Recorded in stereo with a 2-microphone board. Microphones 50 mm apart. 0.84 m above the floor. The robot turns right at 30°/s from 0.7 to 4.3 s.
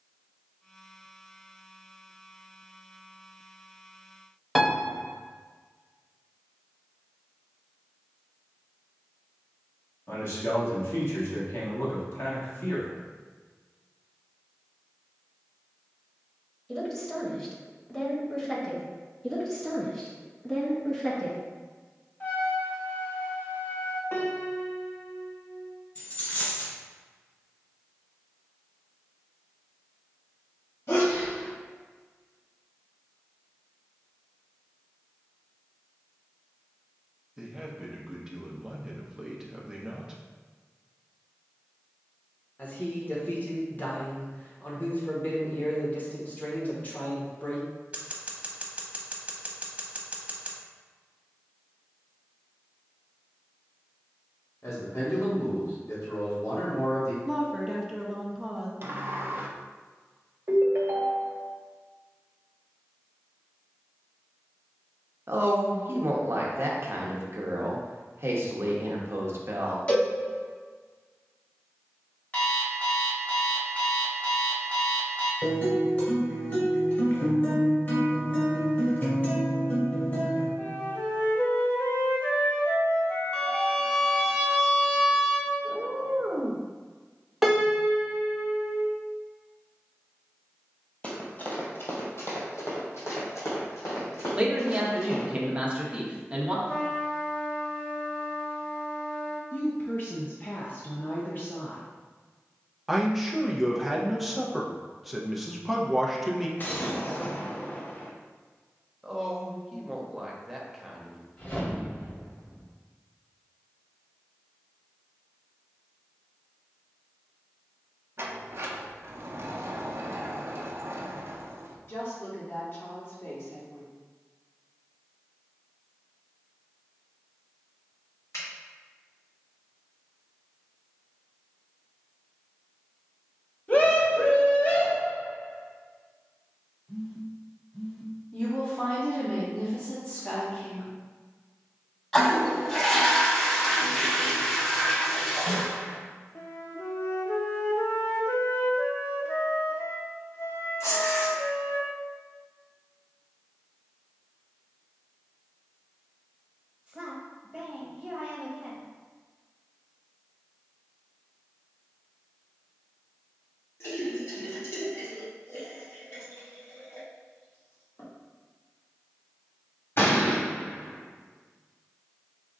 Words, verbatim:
When a skeleton features, there came a look of pack fear. He looked astonished, then reflective. He looked astonished, then reflective. They have been a good deal in London of late, have they not? As he, defeated, dying, on whose forbidden ear the distant strains of triad break. As the pendulum moves, it throws one or more of the Lawford after a long pause. Oh, he won't like that kind of girl, hastily interposed Belle. Later in the afternoon came the Master Thief, and one few persons passed on either side. "I am sure you have had no supper," said Missus Pugwash to the Oh, he won't like that kind of Just look at that child's face, Edward. You will find it a magnificent sky camp. Slap, bang, here I am again.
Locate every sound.
4.5 s a piano: 5° left (ahead or behind), 0.8 m
10.1 s a man speaking: 55° left (ahead or behind), 1.6 m
16.7 s a woman speaking: 10° left (ahead or behind), 1.2 m
19.2 s a woman speaking: 5° left (ahead or behind), 0.8 m
22.2 s a trumpet: 40° left (ahead or behind), 0.7 m
24.1 s a piano: 50° left (ahead or behind), 0.9 m
25.9 s a dropped coin: 35° left (ahead or behind), 1.9 m
30.9 s a sneeze: 65° left (ahead or behind), 2.0 m
37.4 s a man speaking: 15° right (ahead or behind), 0.8 m
42.6 s a man speaking: 35° left (ahead or behind), 1.2 m
47.9 s scissors: 30° right (ahead or behind), 0.7 m
54.6 s a man speaking: 75° left (ahead or behind), 1.8 m
57.2 s a woman speaking: 5° right (ahead or behind), 0.8 m
58.8 s a sliding door: 50° right (ahead or behind), 0.6 m
60.5 s a ringtone: 70° right (ahead or behind), 1.1 m
65.3 s a woman speaking: 55° right (ahead or behind), 0.8 m
69.9 s a cowbell: 25° left (ahead or behind), 1.5 m
72.3 s an alarm clock: 30° left (ahead or behind), 1.0 m
75.4 s a guitar: 40° left (ahead or behind), 1.7 m
80.6 s a flute: 40° left (ahead or behind), 0.9 m
83.3 s a violin: 10° left (ahead or behind), 1.3 m
85.6 s a cat meowing: 50° right (ahead or behind), 0.7 m
87.4 s a piano: 5° right (ahead or behind), 0.8 m
91.0 s running footsteps: 25° left (ahead or behind), 1.3 m; by 95.3 s 70° left (ahead or behind), 4 m
94.3 s a man speaking: 25° right (ahead or behind), 1.0 m
96.7 s a trumpet: 25° left (ahead or behind), 1.0 m
99.5 s a woman speaking: 40° left (ahead or behind), 0.7 m
102.9 s a man speaking: centre (ahead or behind), 0.6 m
106.6 s an explosion: 40° left (ahead or behind), 0.7 m
109.0 s a woman speaking: 5° right (ahead or behind), 0.9 m
111.4 s a whoosh: 35° left (ahead or behind), 1.8 m
118.2 s a sliding door: 55° right (ahead or behind), 0.6 m
121.9 s a woman speaking: 45° left (ahead or behind), 1.4 m
128.3 s a finger snap: 75° left (ahead or behind), 1.8 m
133.7 s a scream: 30° left (ahead or behind), 1.2 m
136.9 s a phone buzzing: centre (ahead or behind), 0.7 m
138.3 s a woman speaking: 20° left (ahead or behind), 1.4 m
142.1 s a toilet flushing: 10° left (ahead or behind), 1.1 m
146.3 s a flute: 55° left (ahead or behind), 0.6 m
150.8 s tearing paper: 65° left (ahead or behind), 1.5 m
156.9 s a woman speaking: 20° right (ahead or behind), 1.1 m
163.8 s a splash: 60° left (ahead or behind), 1.7 m
170.0 s an explosion: 55° left (ahead or behind), 1.2 m